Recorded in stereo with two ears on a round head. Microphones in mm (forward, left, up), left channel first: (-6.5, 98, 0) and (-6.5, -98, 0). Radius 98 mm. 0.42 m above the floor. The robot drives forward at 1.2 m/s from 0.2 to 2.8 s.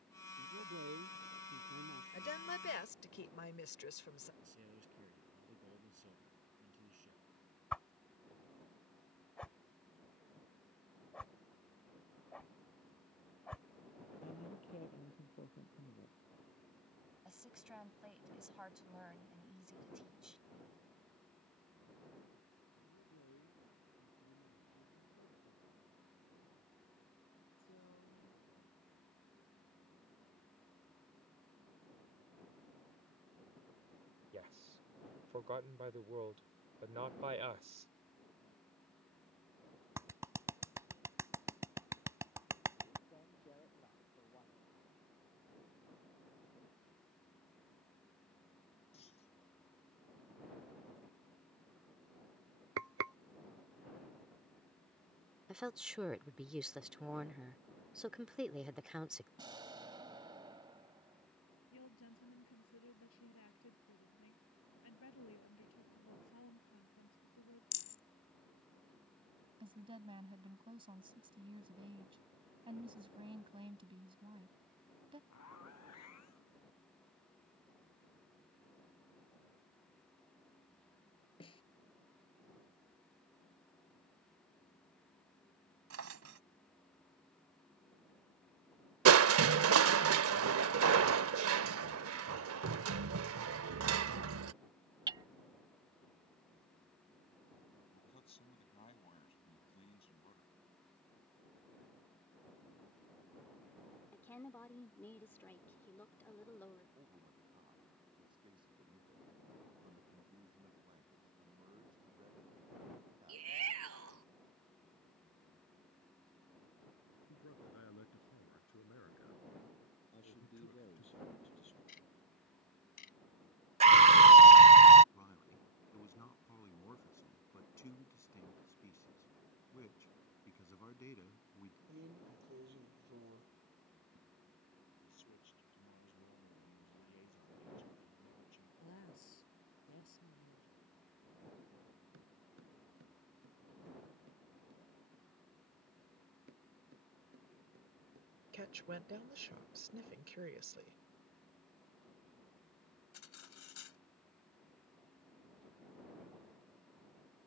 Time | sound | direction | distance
0.4 | a man speaking | 60° right (ahead or behind) | ?
2.1 | a woman speaking | 40° left (ahead or behind) | ?
4.4 | a man speaking | 35° right (ahead or behind) | ?
7.7 | a whoosh | 5° left (ahead or behind) | ?
14.2 | a man speaking | 35° left (ahead or behind) | ?
17.2 | a woman speaking | 5° right (ahead or behind) | ?
22.7 | a man speaking | 75° left (ahead or behind) | ?
27.6 | a woman speaking | 60° left (ahead or behind) | ?
34.3 | a man speaking | 30° right (ahead or behind) | ?
40.0 | a clap | 15° right (ahead or behind) | ?
43.1 | a man speaking | 15° left (ahead or behind) | ?
48.9 | a clunk | 30° left (ahead or behind) | ?
52.8 | frying | 70° right (ahead or behind) | ?
55.5 | a woman speaking | 5° right (ahead or behind) | ?
59.4 | an explosion | 20° right (ahead or behind) | ?
61.7 | a woman speaking | 70° left (ahead or behind) | ?
67.7 | a rattle | 35° left (ahead or behind) | ?
69.6 | a woman speaking | 25° right (ahead or behind) | ?
75.3 | a zipper | 80° left | ?
81.4 | a snare drum | 25° left (ahead or behind) | ?
85.9 | a drawer | 70° right (ahead or behind) | ?
89.0 | crushing | 70° right (ahead or behind) | ?
95.1 | hammering | 20° right (ahead or behind) | ?
97.9 | a man speaking | 25° left (ahead or behind) | ?
104.1 | a woman speaking | 10° left (ahead or behind) | ?
107.0 | a man speaking | 25° right (ahead or behind) | ?
113.3 | a shout | 70° right (ahead or behind) | ?
117.3 | a man speaking | 75° left (ahead or behind) | ?
120.1 | a man speaking | 35° left (ahead or behind) | ?
121.9 | ticking | 45° left (ahead or behind) | ?
123.8 | a scream | 30° right (ahead or behind) | ?
125.1 | a man speaking | 15° left (ahead or behind) | ?
131.9 | a drawer | 50° right (ahead or behind) | ?
135.0 | a man speaking | 65° left (ahead or behind) | ?
138.8 | a woman speaking | 70° left (ahead or behind) | ?
142.1 | footsteps | 60° right (ahead or behind) | ?
148.5 | a woman speaking | 45° right (ahead or behind) | ?
153.1 | cutlery clinking | 70° left (ahead or behind) | ?